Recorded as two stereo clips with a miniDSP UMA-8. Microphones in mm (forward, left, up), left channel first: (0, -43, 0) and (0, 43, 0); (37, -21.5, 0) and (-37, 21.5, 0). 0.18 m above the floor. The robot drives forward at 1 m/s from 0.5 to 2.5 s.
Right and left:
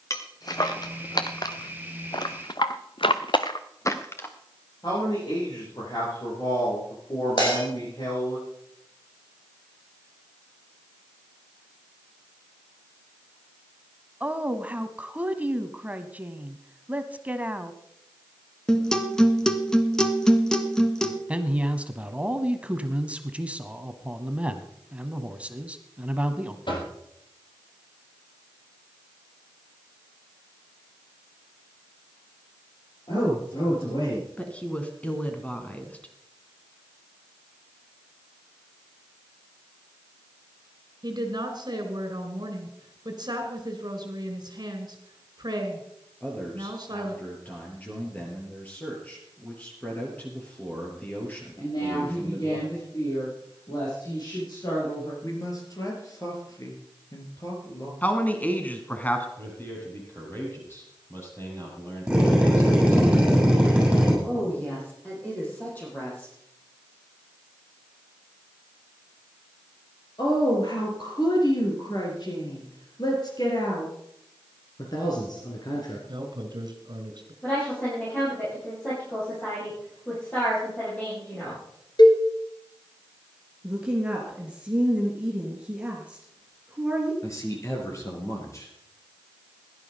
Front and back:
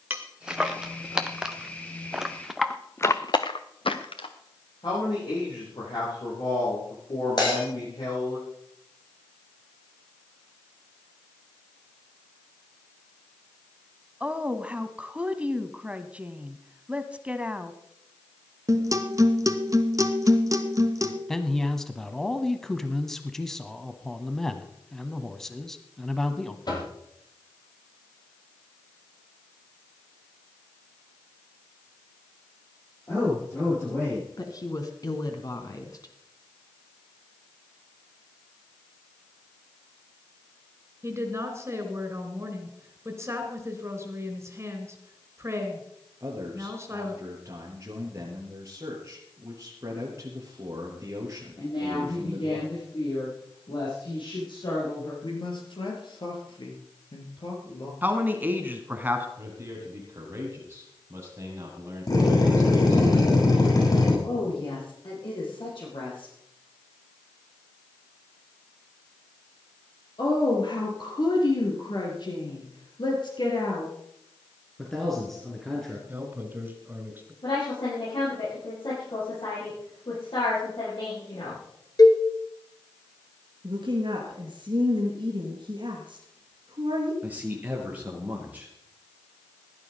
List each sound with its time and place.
0.1 s footsteps: 140° right, 1.8 m; by 4.3 s 25° right, 1.6 m
4.8 s a man speaking: 55° right, 9 m
7.4 s breaking glass: 65° right, 5.5 m
14.2 s a woman speaking: 110° left, 1.0 m
18.7 s a guitar: 170° right, 1.0 m
21.3 s a man speaking: 45° left, 1.1 m
26.7 s knocking: 70° right, 3.5 m
33.1 s a man speaking: 85° right, 6.5 m
34.4 s a woman speaking: 20° right, 1.6 m
41.0 s a woman speaking: 100° left, 2 m
46.2 s a man speaking: 160° right, 3.5 m
51.6 s a woman speaking: 55° right, 7.5 m
55.2 s a man speaking: 45° right, 4.5 m
58.0 s a man speaking: 150° right, 1.4 m
59.4 s a man speaking: 150° right, 5.5 m
62.1 s a drill: 10° left, 8 m
64.2 s a woman speaking: 20° right, 9.5 m
70.2 s a woman speaking: 60° right, 4 m
74.8 s a man speaking: 115° right, 2.5 m
76.1 s a man speaking: 85° left, 2 m
77.4 s a woman speaking: 20° right, 9.5 m
82.0 s a cowbell: 70° right, 1.6 m
83.6 s a woman speaking: 165° left, 2.5 m
87.2 s a man speaking: 140° right, 3.5 m